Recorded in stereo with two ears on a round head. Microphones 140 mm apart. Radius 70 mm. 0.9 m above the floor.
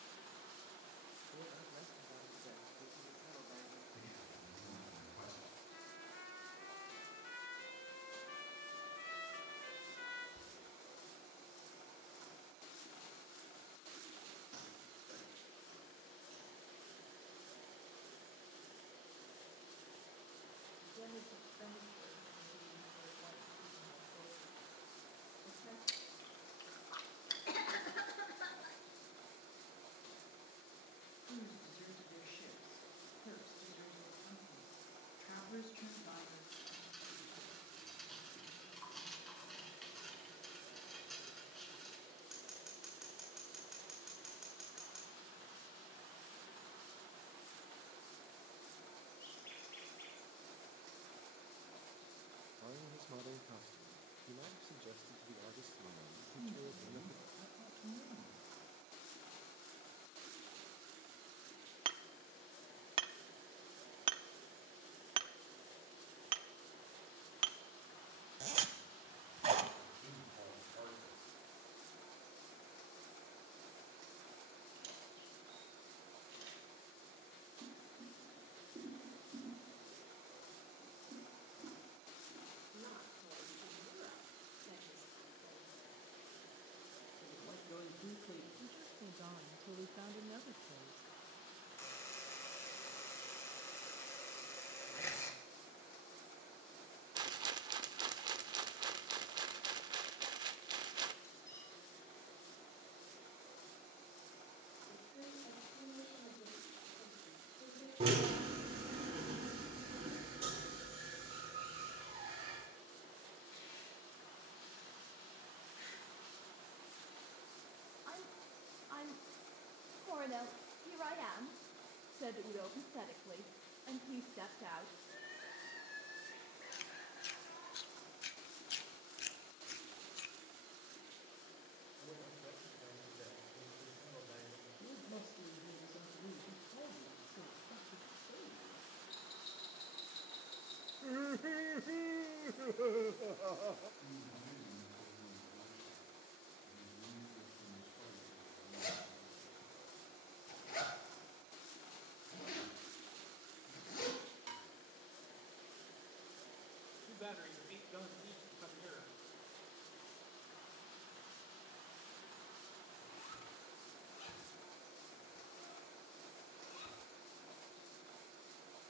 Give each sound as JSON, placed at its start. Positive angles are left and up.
{"t": 1.3, "sound": "a man speaking", "side_deg": -55, "distance_m": 1.4}
{"t": 3.9, "sound": "a man speaking", "side_deg": 65, "distance_m": 6.5}
{"t": 5.7, "sound": "a trumpet", "side_deg": 80, "distance_m": 7.0}
{"t": 10.4, "sound": "a door slam", "side_deg": 40, "distance_m": 3.5}
{"t": 14.5, "sound": "footsteps", "side_deg": -50, "distance_m": 7.5}
{"t": 20.8, "sound": "a woman speaking", "side_deg": 15, "distance_m": 3.0}
{"t": 25.9, "sound": "chewing", "side_deg": 25, "distance_m": 1.2}
{"t": 27.5, "sound": "a cough", "side_deg": 60, "distance_m": 1.8}
{"t": 31.2, "sound": "a woman speaking", "side_deg": 65, "distance_m": 2.5}
{"t": 36.5, "sound": "dripping", "side_deg": 0, "distance_m": 3.0}
{"t": 42.3, "sound": "scissors", "side_deg": -5, "distance_m": 7.5}
{"t": 49.2, "sound": "a bird", "side_deg": 15, "distance_m": 3.0}
{"t": 52.6, "sound": "a man speaking", "side_deg": -35, "distance_m": 0.8}
{"t": 56.1, "sound": "a man speaking", "side_deg": -20, "distance_m": 2.0}
{"t": 61.9, "sound": "hammering", "side_deg": -35, "distance_m": 0.5}
{"t": 68.4, "sound": "a zipper", "side_deg": -40, "distance_m": 1.1}
{"t": 69.8, "sound": "a man speaking", "side_deg": -55, "distance_m": 5.0}
{"t": 74.8, "sound": "a camera shutter", "side_deg": -75, "distance_m": 7.0}
{"t": 77.6, "sound": "boiling", "side_deg": -35, "distance_m": 4.5}
{"t": 82.7, "sound": "a woman speaking", "side_deg": -40, "distance_m": 3.0}
{"t": 87.2, "sound": "a man speaking", "side_deg": 25, "distance_m": 1.9}
{"t": 88.6, "sound": "a woman speaking", "side_deg": -25, "distance_m": 0.7}
{"t": 91.8, "sound": "a buzzer", "side_deg": 15, "distance_m": 1.4}
{"t": 97.2, "sound": "a rattle", "side_deg": -25, "distance_m": 0.5}
{"t": 101.2, "sound": "cutlery clinking", "side_deg": 20, "distance_m": 8.5}
{"t": 104.9, "sound": "a woman speaking", "side_deg": 30, "distance_m": 4.5}
{"t": 108.0, "sound": "a drill", "side_deg": -40, "distance_m": 5.5}
{"t": 113.5, "sound": "crushing", "side_deg": 70, "distance_m": 6.0}
{"t": 118.0, "sound": "a woman speaking", "side_deg": -15, "distance_m": 0.9}
{"t": 125.0, "sound": "crying", "side_deg": 70, "distance_m": 3.5}
{"t": 126.7, "sound": "chewing", "side_deg": 70, "distance_m": 0.6}
{"t": 132.0, "sound": "a man speaking", "side_deg": 5, "distance_m": 3.5}
{"t": 134.8, "sound": "a man speaking", "side_deg": 55, "distance_m": 1.8}
{"t": 139.1, "sound": "a bell", "side_deg": 35, "distance_m": 2.5}
{"t": 141.0, "sound": "laughter", "side_deg": -15, "distance_m": 0.5}
{"t": 144.0, "sound": "a man speaking", "side_deg": 30, "distance_m": 9.5}
{"t": 148.7, "sound": "a zipper", "side_deg": 55, "distance_m": 3.5}
{"t": 154.5, "sound": "dishes clattering", "side_deg": -45, "distance_m": 1.5}
{"t": 157.1, "sound": "a man speaking", "side_deg": -5, "distance_m": 3.0}
{"t": 163.0, "sound": "a zipper", "side_deg": 45, "distance_m": 2.0}